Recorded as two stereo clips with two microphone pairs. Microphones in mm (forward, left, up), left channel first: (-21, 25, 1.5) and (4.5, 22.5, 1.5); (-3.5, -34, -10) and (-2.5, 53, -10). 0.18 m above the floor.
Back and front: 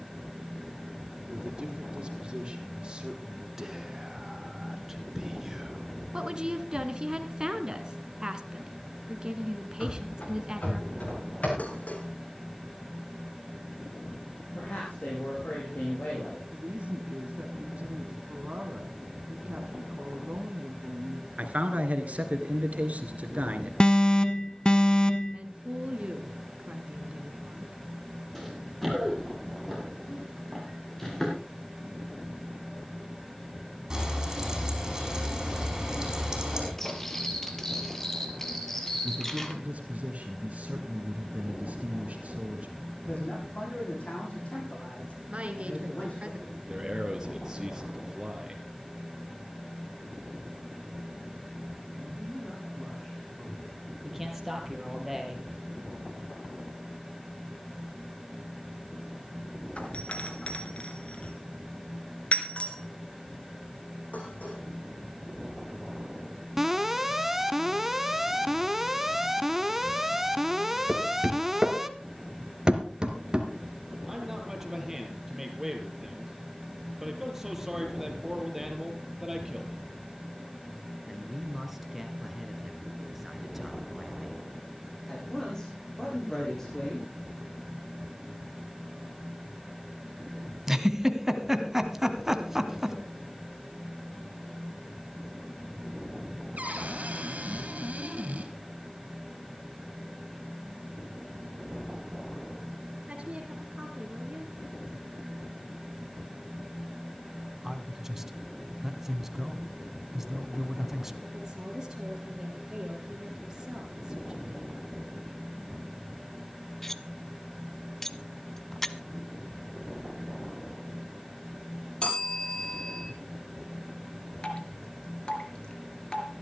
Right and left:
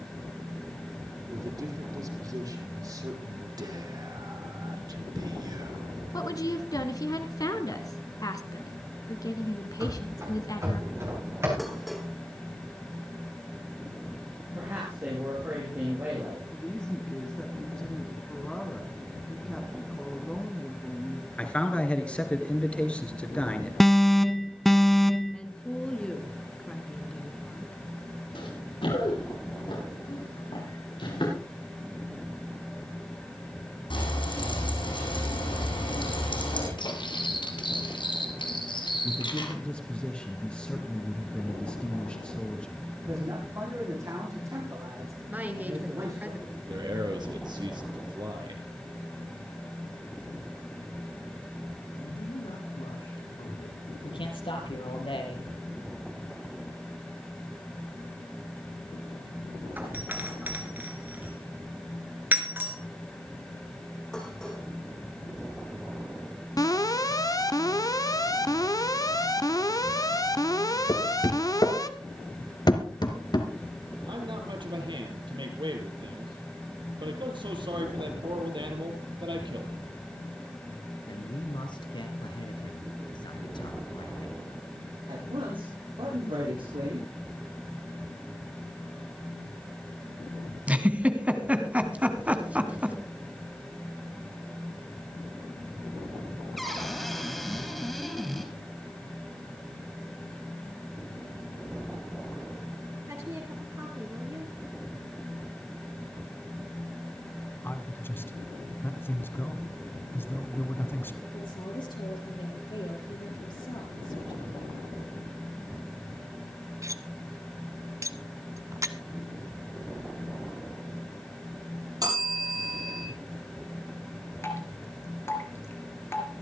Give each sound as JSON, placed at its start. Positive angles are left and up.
{"t": 1.3, "sound": "a man speaking", "azimuth_deg": 50, "distance_m": 4.5}
{"t": 3.6, "sound": "whispering", "azimuth_deg": 65, "distance_m": 2.5}
{"t": 6.1, "sound": "a woman speaking", "azimuth_deg": -60, "distance_m": 1.6}
{"t": 9.8, "sound": "running footsteps", "azimuth_deg": 140, "distance_m": 7.5}
{"t": 11.6, "sound": "dishes clattering", "azimuth_deg": 180, "distance_m": 2.0}
{"t": 14.6, "sound": "a woman speaking", "azimuth_deg": 150, "distance_m": 6.5}
{"t": 16.5, "sound": "a woman speaking", "azimuth_deg": -15, "distance_m": 1.6}
{"t": 21.4, "sound": "a man speaking", "azimuth_deg": -15, "distance_m": 2.5}
{"t": 23.8, "sound": "an alarm", "azimuth_deg": 180, "distance_m": 0.9}
{"t": 25.3, "sound": "a woman speaking", "azimuth_deg": -15, "distance_m": 1.7}
{"t": 28.4, "sound": "running footsteps", "azimuth_deg": -105, "distance_m": 8.0}
{"t": 33.9, "sound": "frying", "azimuth_deg": -75, "distance_m": 8.5}
{"t": 36.8, "sound": "cutlery clinking", "azimuth_deg": -115, "distance_m": 2.5}
{"t": 39.0, "sound": "a man speaking", "azimuth_deg": -20, "distance_m": 2.0}
{"t": 43.1, "sound": "a man speaking", "azimuth_deg": 140, "distance_m": 9.0}
{"t": 45.3, "sound": "a woman speaking", "azimuth_deg": 20, "distance_m": 2.5}
{"t": 46.7, "sound": "a man speaking", "azimuth_deg": 60, "distance_m": 3.0}
{"t": 52.0, "sound": "a man speaking", "azimuth_deg": -90, "distance_m": 9.0}
{"t": 54.0, "sound": "a man speaking", "azimuth_deg": -90, "distance_m": 4.0}
{"t": 59.8, "sound": "a doorbell", "azimuth_deg": 155, "distance_m": 2.5}
{"t": 64.1, "sound": "dishes clattering", "azimuth_deg": -175, "distance_m": 7.0}
{"t": 66.6, "sound": "an alarm", "azimuth_deg": -85, "distance_m": 0.9}
{"t": 70.9, "sound": "knocking", "azimuth_deg": -65, "distance_m": 2.5}
{"t": 74.1, "sound": "a man speaking", "azimuth_deg": 70, "distance_m": 4.0}
{"t": 81.1, "sound": "a man speaking", "azimuth_deg": -90, "distance_m": 2.5}
{"t": 85.1, "sound": "a woman speaking", "azimuth_deg": 100, "distance_m": 9.0}
{"t": 90.7, "sound": "a giggle", "azimuth_deg": 50, "distance_m": 1.5}
{"t": 96.6, "sound": "a cupboard door", "azimuth_deg": -5, "distance_m": 3.5}
{"t": 103.1, "sound": "a woman speaking", "azimuth_deg": 40, "distance_m": 2.5}
{"t": 107.6, "sound": "a man speaking", "azimuth_deg": -70, "distance_m": 1.5}
{"t": 111.3, "sound": "a woman speaking", "azimuth_deg": -75, "distance_m": 4.0}
{"t": 116.8, "sound": "cutlery clinking", "azimuth_deg": 110, "distance_m": 0.7}
{"t": 122.0, "sound": "a bell", "azimuth_deg": 130, "distance_m": 6.0}
{"t": 124.4, "sound": "dripping", "azimuth_deg": -150, "distance_m": 3.0}